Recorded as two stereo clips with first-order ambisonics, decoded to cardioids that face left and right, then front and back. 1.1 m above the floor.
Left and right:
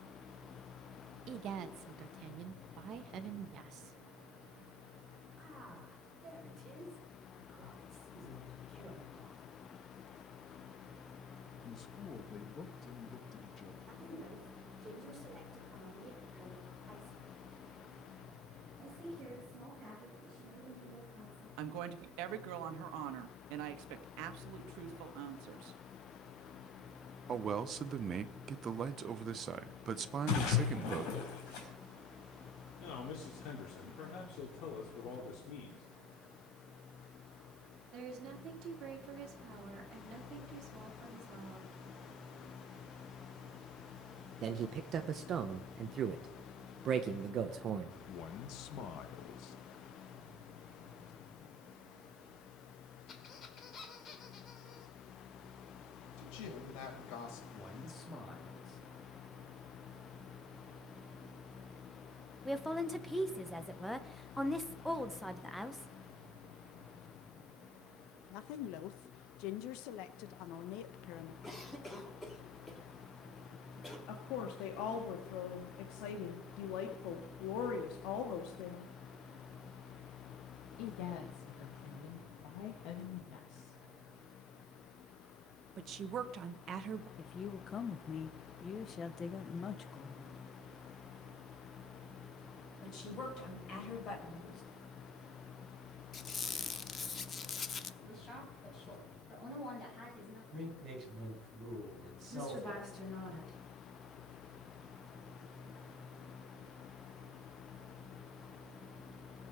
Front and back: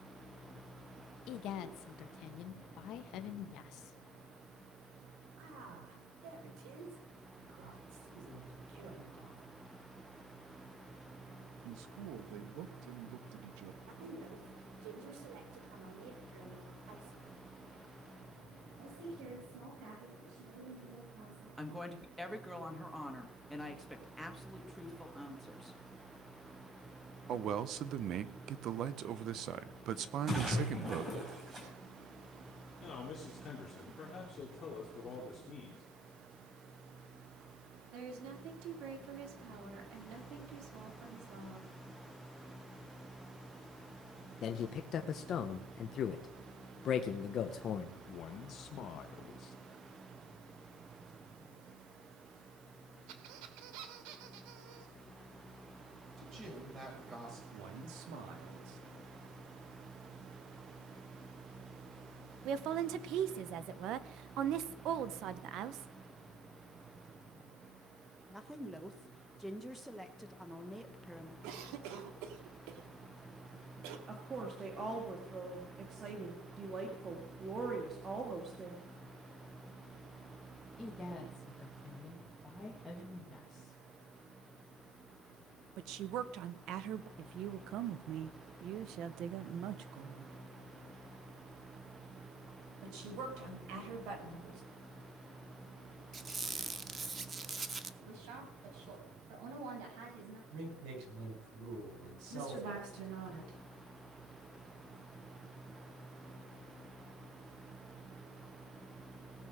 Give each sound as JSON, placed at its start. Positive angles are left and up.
{"t": 1.3, "sound": "a woman speaking", "azimuth_deg": -40, "distance_m": 1.3}
{"t": 5.4, "sound": "a man speaking", "azimuth_deg": -175, "distance_m": 5.0}
{"t": 11.6, "sound": "a man speaking", "azimuth_deg": 155, "distance_m": 1.3}
{"t": 13.8, "sound": "a woman speaking", "azimuth_deg": -170, "distance_m": 3.5}
{"t": 18.8, "sound": "a woman speaking", "azimuth_deg": -145, "distance_m": 6.5}
{"t": 21.6, "sound": "a woman speaking", "azimuth_deg": -90, "distance_m": 1.6}
{"t": 27.3, "sound": "a man speaking", "azimuth_deg": -145, "distance_m": 0.7}
{"t": 30.3, "sound": "a splash", "azimuth_deg": 105, "distance_m": 5.5}
{"t": 32.8, "sound": "a man speaking", "azimuth_deg": 60, "distance_m": 2.5}
{"t": 37.9, "sound": "a woman speaking", "azimuth_deg": -145, "distance_m": 3.5}
{"t": 44.4, "sound": "a man speaking", "azimuth_deg": -45, "distance_m": 0.9}
{"t": 48.1, "sound": "a man speaking", "azimuth_deg": 45, "distance_m": 1.4}
{"t": 53.1, "sound": "a squeak", "azimuth_deg": 160, "distance_m": 2.0}
{"t": 56.2, "sound": "a man speaking", "azimuth_deg": 110, "distance_m": 4.5}
{"t": 57.5, "sound": "a man speaking", "azimuth_deg": 165, "distance_m": 2.5}
{"t": 62.5, "sound": "a woman speaking", "azimuth_deg": 180, "distance_m": 0.9}
{"t": 68.3, "sound": "a woman speaking", "azimuth_deg": 90, "distance_m": 1.1}
{"t": 71.4, "sound": "a cough", "azimuth_deg": 170, "distance_m": 2.0}
{"t": 74.1, "sound": "a woman speaking", "azimuth_deg": 115, "distance_m": 1.5}
{"t": 80.8, "sound": "a woman speaking", "azimuth_deg": 85, "distance_m": 1.9}
{"t": 85.8, "sound": "a woman speaking", "azimuth_deg": -145, "distance_m": 0.9}
{"t": 87.2, "sound": "a woman speaking", "azimuth_deg": 150, "distance_m": 0.7}
{"t": 92.8, "sound": "a woman speaking", "azimuth_deg": 150, "distance_m": 5.0}
{"t": 96.1, "sound": "a squeak", "azimuth_deg": 125, "distance_m": 0.6}
{"t": 98.0, "sound": "a woman speaking", "azimuth_deg": 165, "distance_m": 7.5}
{"t": 100.5, "sound": "a man speaking", "azimuth_deg": -155, "distance_m": 7.0}
{"t": 102.3, "sound": "a woman speaking", "azimuth_deg": 180, "distance_m": 8.5}